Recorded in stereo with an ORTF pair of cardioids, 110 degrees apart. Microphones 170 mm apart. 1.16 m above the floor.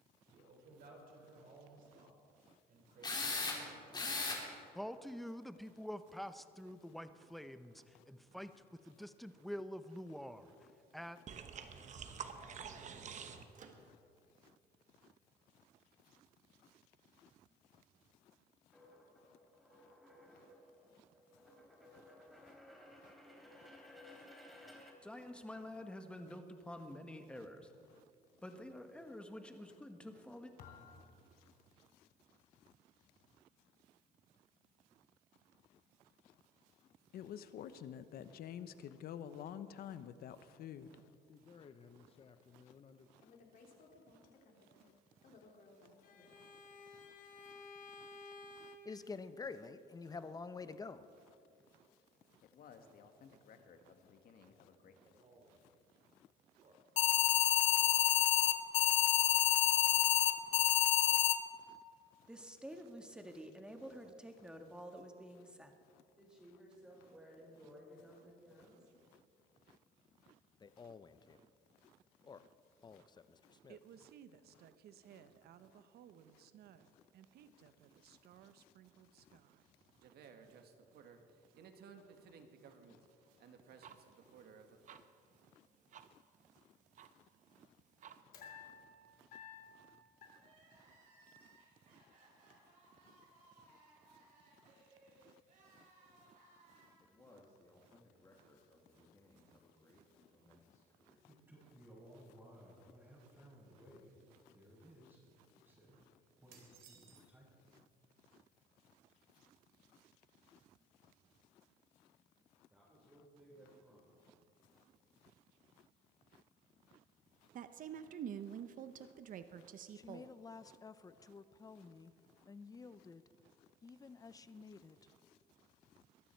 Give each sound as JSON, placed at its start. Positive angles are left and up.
{"t": 0.3, "sound": "a man speaking", "azimuth_deg": -60, "distance_m": 5.0}
{"t": 3.0, "sound": "a drill", "azimuth_deg": 25, "distance_m": 3.5}
{"t": 4.8, "sound": "a man speaking", "azimuth_deg": 0, "distance_m": 0.7}
{"t": 11.3, "sound": "chewing", "azimuth_deg": -45, "distance_m": 1.2}
{"t": 13.6, "sound": "a microwave", "azimuth_deg": -50, "distance_m": 1.6}
{"t": 18.7, "sound": "a dropped coin", "azimuth_deg": 0, "distance_m": 2.5}
{"t": 25.0, "sound": "a man speaking", "azimuth_deg": 5, "distance_m": 1.4}
{"t": 30.6, "sound": "a thud", "azimuth_deg": 60, "distance_m": 2.5}
{"t": 37.1, "sound": "a woman speaking", "azimuth_deg": 65, "distance_m": 0.9}
{"t": 41.3, "sound": "a man speaking", "azimuth_deg": 35, "distance_m": 0.8}
{"t": 43.2, "sound": "a woman speaking", "azimuth_deg": 55, "distance_m": 3.5}
{"t": 46.0, "sound": "a violin", "azimuth_deg": 55, "distance_m": 2.5}
{"t": 48.9, "sound": "a man speaking", "azimuth_deg": 20, "distance_m": 0.8}
{"t": 52.4, "sound": "a man speaking", "azimuth_deg": 60, "distance_m": 1.6}
{"t": 55.0, "sound": "a man speaking", "azimuth_deg": -40, "distance_m": 3.0}
{"t": 57.0, "sound": "an alarm", "azimuth_deg": 50, "distance_m": 1.1}
{"t": 62.3, "sound": "a woman speaking", "azimuth_deg": -5, "distance_m": 1.6}
{"t": 66.2, "sound": "a woman speaking", "azimuth_deg": -5, "distance_m": 5.5}
{"t": 70.6, "sound": "a man speaking", "azimuth_deg": 25, "distance_m": 0.6}
{"t": 73.7, "sound": "a woman speaking", "azimuth_deg": -70, "distance_m": 0.9}
{"t": 80.0, "sound": "a man speaking", "azimuth_deg": -70, "distance_m": 1.8}
{"t": 83.8, "sound": "ticking", "azimuth_deg": -50, "distance_m": 0.7}
{"t": 88.3, "sound": "a chime", "azimuth_deg": 55, "distance_m": 3.5}
{"t": 90.4, "sound": "crying", "azimuth_deg": -50, "distance_m": 6.5}
{"t": 97.0, "sound": "a man speaking", "azimuth_deg": 20, "distance_m": 2.0}
{"t": 101.3, "sound": "a man speaking", "azimuth_deg": -15, "distance_m": 7.0}
{"t": 106.5, "sound": "dishes clattering", "azimuth_deg": -70, "distance_m": 3.0}
{"t": 112.7, "sound": "a man speaking", "azimuth_deg": -10, "distance_m": 4.5}
{"t": 117.5, "sound": "a woman speaking", "azimuth_deg": -50, "distance_m": 0.8}
{"t": 120.0, "sound": "a woman speaking", "azimuth_deg": 20, "distance_m": 0.7}